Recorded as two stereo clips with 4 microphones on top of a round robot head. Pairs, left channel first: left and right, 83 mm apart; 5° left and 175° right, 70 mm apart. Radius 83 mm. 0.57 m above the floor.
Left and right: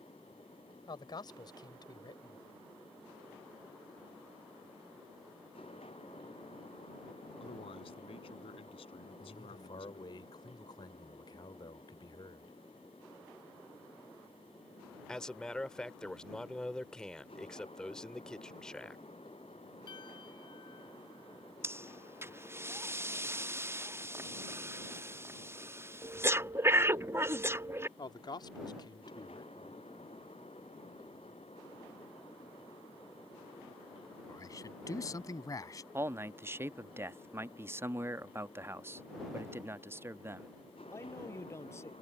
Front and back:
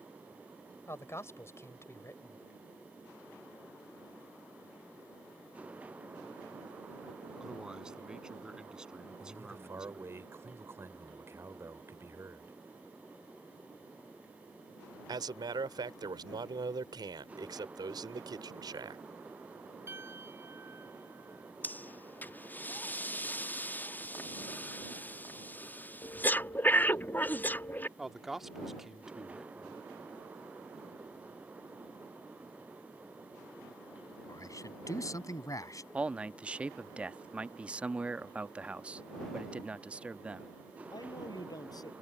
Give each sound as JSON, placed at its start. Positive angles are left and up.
{"t": 0.9, "sound": "a man speaking", "azimuth_deg": 55}
{"t": 7.4, "sound": "a man speaking", "azimuth_deg": 105}
{"t": 9.2, "sound": "a man speaking", "azimuth_deg": 130}
{"t": 15.1, "sound": "a man speaking", "azimuth_deg": 170}
{"t": 19.9, "sound": "a piano", "azimuth_deg": 130}
{"t": 21.6, "sound": "breathing", "azimuth_deg": -45}
{"t": 28.0, "sound": "a man speaking", "azimuth_deg": 100}
{"t": 34.3, "sound": "a man speaking", "azimuth_deg": 40}
{"t": 35.9, "sound": "a man speaking", "azimuth_deg": -120}
{"t": 40.9, "sound": "a man speaking", "azimuth_deg": 30}